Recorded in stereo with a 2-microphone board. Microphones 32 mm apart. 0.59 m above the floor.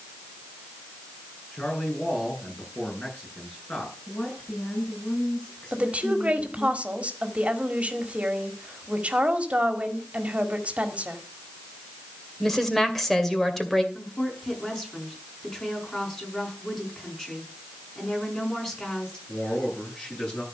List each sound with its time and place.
1.5 s a man speaking: 45° left (ahead or behind), 7 m
4.1 s a woman speaking: 40° left (ahead or behind), 8 m
5.7 s a woman speaking: 40° right (ahead or behind), 1.7 m
12.4 s a woman speaking: centre (ahead or behind), 2 m
13.9 s a woman speaking: 25° left (ahead or behind), 5.5 m
19.3 s a man speaking: 35° left (ahead or behind), 6.5 m